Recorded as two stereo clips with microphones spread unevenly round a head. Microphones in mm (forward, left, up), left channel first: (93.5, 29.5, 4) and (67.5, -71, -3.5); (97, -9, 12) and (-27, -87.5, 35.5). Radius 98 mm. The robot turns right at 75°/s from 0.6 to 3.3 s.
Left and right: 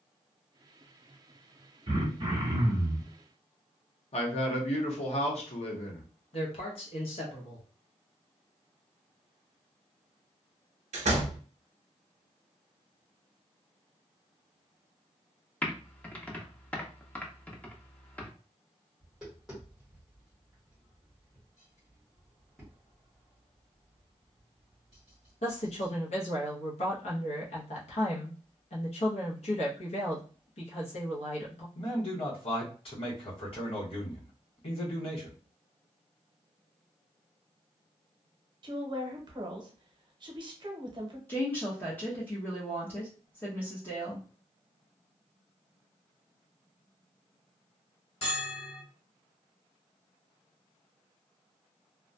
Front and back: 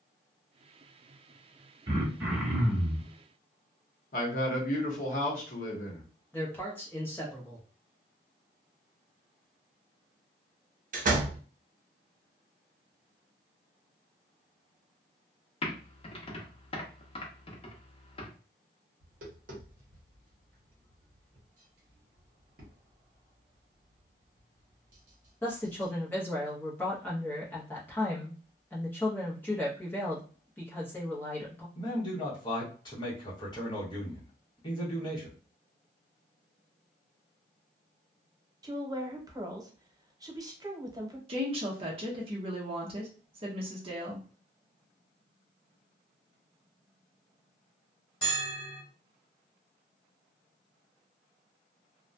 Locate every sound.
1.9 s throat clearing: 105° right, 0.9 m; by 3.1 s 10° right, 0.9 m
4.1 s a man speaking: 60° left, 0.9 m
6.3 s a man speaking: 100° left, 0.8 m
10.9 s a door slam: 120° right, 0.7 m
15.6 s typing on a keyboard: 35° left, 0.5 m
19.0 s tapping: 170° left, 0.9 m
25.4 s a woman speaking: 105° left, 0.6 m
31.8 s a man speaking: 75° left, 1.0 m
38.6 s a woman speaking: 80° right, 0.9 m
41.3 s a woman speaking: 155° left, 0.6 m
48.2 s a bell: 105° left, 1.4 m